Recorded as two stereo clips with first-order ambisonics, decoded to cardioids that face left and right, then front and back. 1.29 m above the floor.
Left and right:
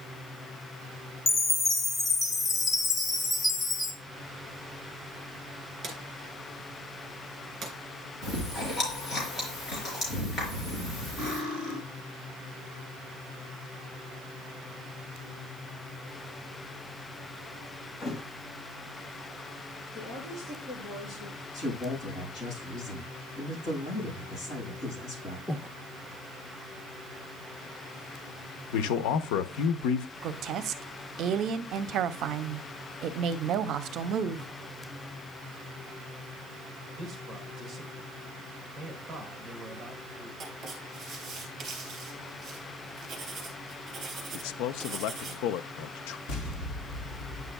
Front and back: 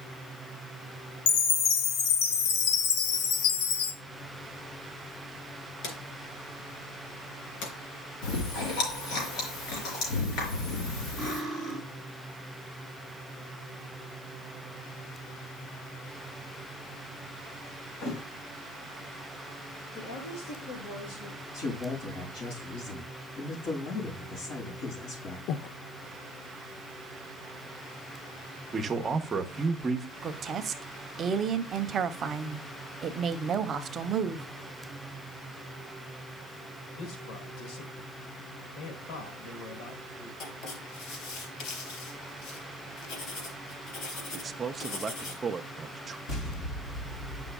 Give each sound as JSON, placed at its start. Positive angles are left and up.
{"t": 1.3, "sound": "a chime", "azimuth_deg": 20, "distance_m": 1.0}
{"t": 5.8, "sound": "a drawer", "azimuth_deg": -30, "distance_m": 3.5}
{"t": 8.2, "sound": "chewing", "azimuth_deg": 20, "distance_m": 4.5}
{"t": 11.2, "sound": "cutlery clinking", "azimuth_deg": 65, "distance_m": 6.0}
{"t": 18.0, "sound": "a thud", "azimuth_deg": 35, "distance_m": 2.0}
{"t": 19.9, "sound": "a woman speaking", "azimuth_deg": 25, "distance_m": 5.5}
{"t": 21.5, "sound": "a man speaking", "azimuth_deg": 30, "distance_m": 6.5}
{"t": 25.5, "sound": "breathing", "azimuth_deg": -5, "distance_m": 0.5}
{"t": 28.7, "sound": "a man speaking", "azimuth_deg": 110, "distance_m": 0.8}
{"t": 30.2, "sound": "a woman speaking", "azimuth_deg": -125, "distance_m": 0.7}
{"t": 37.0, "sound": "a man speaking", "azimuth_deg": -15, "distance_m": 3.0}
{"t": 40.4, "sound": "writing", "azimuth_deg": -35, "distance_m": 3.0}
{"t": 44.3, "sound": "a man speaking", "azimuth_deg": 110, "distance_m": 0.5}
{"t": 46.3, "sound": "an explosion", "azimuth_deg": 45, "distance_m": 3.5}